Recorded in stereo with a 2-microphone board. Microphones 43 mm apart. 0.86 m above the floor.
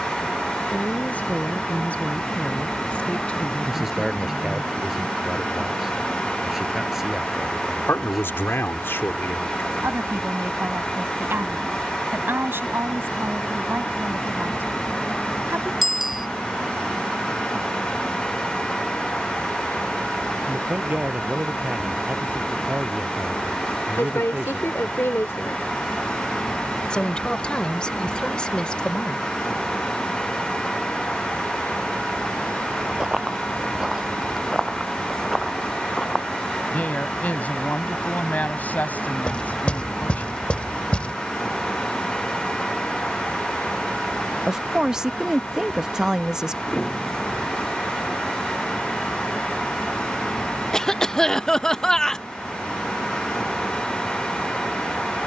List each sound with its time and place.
0.7 s a woman speaking: 40° left (ahead or behind); by 4.7 s 25° left (ahead or behind)
3.6 s a man speaking: 5° right (ahead or behind)
7.9 s a man speaking: 65° left (ahead or behind)
9.8 s a woman speaking: 65° right (ahead or behind)
15.8 s a bicycle bell: 5° right (ahead or behind)
20.5 s a man speaking: 35° right (ahead or behind)
24.0 s a woman speaking: 80° left
26.9 s a woman speaking: 25° left (ahead or behind)
33.0 s running footsteps: 15° right (ahead or behind); by 36.2 s centre (ahead or behind)
36.7 s a woman speaking: 45° left (ahead or behind)
39.3 s knocking: 30° left (ahead or behind)
44.5 s a woman speaking: 20° right (ahead or behind)
46.7 s a piano: 20° left (ahead or behind)
50.7 s a cough: 10° left (ahead or behind)